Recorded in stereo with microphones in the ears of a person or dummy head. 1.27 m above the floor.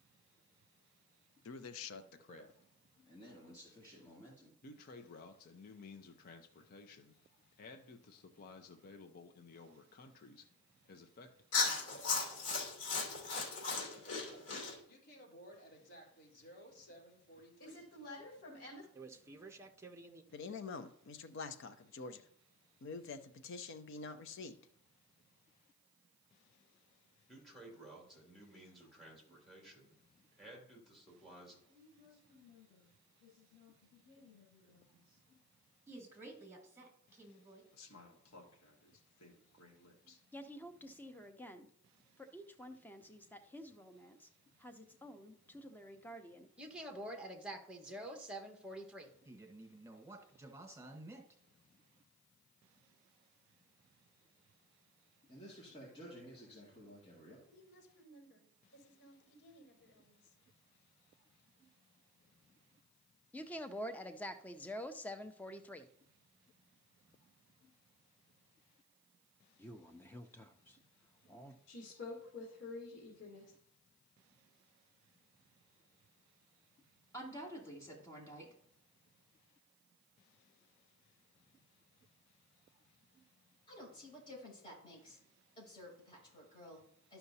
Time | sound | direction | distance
1.4 | a man speaking | 70° left (ahead or behind) | 0.6 m
4.6 | a man speaking | 50° left (ahead or behind) | 0.7 m
11.5 | chewing | 80° left | 3 m
14.9 | a woman speaking | 60° left (ahead or behind) | 3.5 m
17.6 | a woman speaking | 80° left | 2.5 m
18.9 | a man speaking | 15° right (ahead or behind) | 0.9 m
20.3 | a man speaking | 65° left (ahead or behind) | 0.7 m
27.3 | a man speaking | centre (ahead or behind) | 3 m
31.7 | a woman speaking | 25° left (ahead or behind) | 6 m
35.9 | a woman speaking | 15° right (ahead or behind) | 3.5 m
37.7 | a man speaking | 85° left | 1.8 m
40.3 | a woman speaking | 10° left (ahead or behind) | 0.6 m
46.6 | a woman speaking | 5° right (ahead or behind) | 1.3 m
49.2 | a man speaking | 15° right (ahead or behind) | 1.2 m
55.3 | a man speaking | 30° left (ahead or behind) | 2 m
57.5 | a woman speaking | 75° left (ahead or behind) | 4.5 m
63.3 | a woman speaking | 10° left (ahead or behind) | 0.5 m
69.6 | a man speaking | 15° left (ahead or behind) | 0.5 m
71.7 | a woman speaking | 85° left | 2.5 m
77.1 | a woman speaking | 15° left (ahead or behind) | 3 m
83.7 | a woman speaking | 30° left (ahead or behind) | 5.5 m